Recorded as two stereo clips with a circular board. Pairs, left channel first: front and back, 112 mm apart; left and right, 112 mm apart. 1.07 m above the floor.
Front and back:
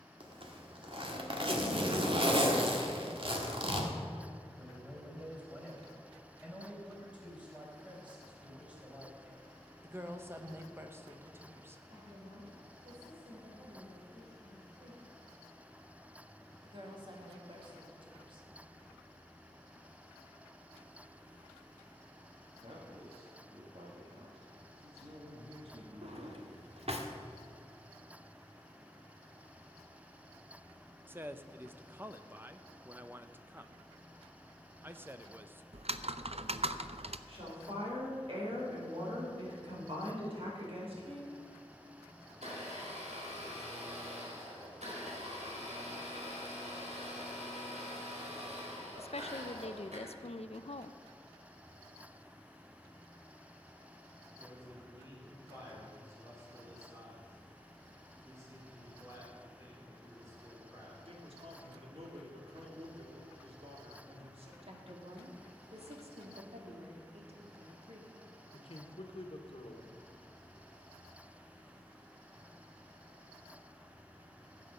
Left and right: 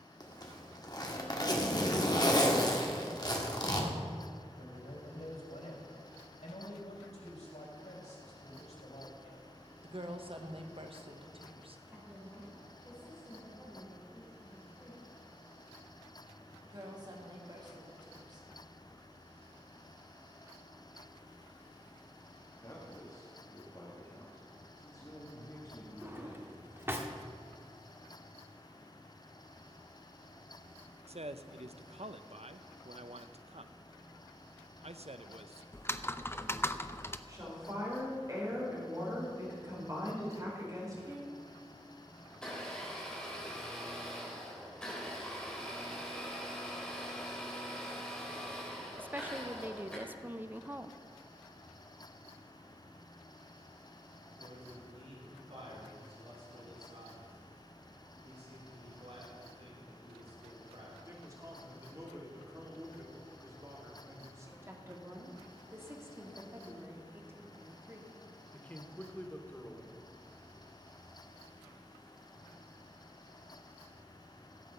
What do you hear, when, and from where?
0.2 s a zipper: 145° left, 1.8 m
4.6 s a man speaking: 100° left, 4 m
9.8 s a woman speaking: 115° right, 1.3 m
11.9 s a woman speaking: 165° right, 4 m
16.6 s a woman speaking: 140° right, 2.5 m
22.6 s a man speaking: 150° left, 2 m
26.0 s a drawer: 160° right, 1.4 m
31.1 s a man speaking: 110° right, 0.6 m
35.7 s typing on a keyboard: 160° left, 0.5 m
37.3 s a woman speaking: 150° right, 4.5 m
42.3 s a blender: 170° left, 3.5 m
49.0 s a woman speaking: 15° right, 0.5 m
54.4 s a man speaking: 115° right, 4 m
61.0 s a man speaking: 155° right, 2.5 m
64.6 s a woman speaking: 160° right, 2 m
68.5 s a man speaking: 15° left, 1.4 m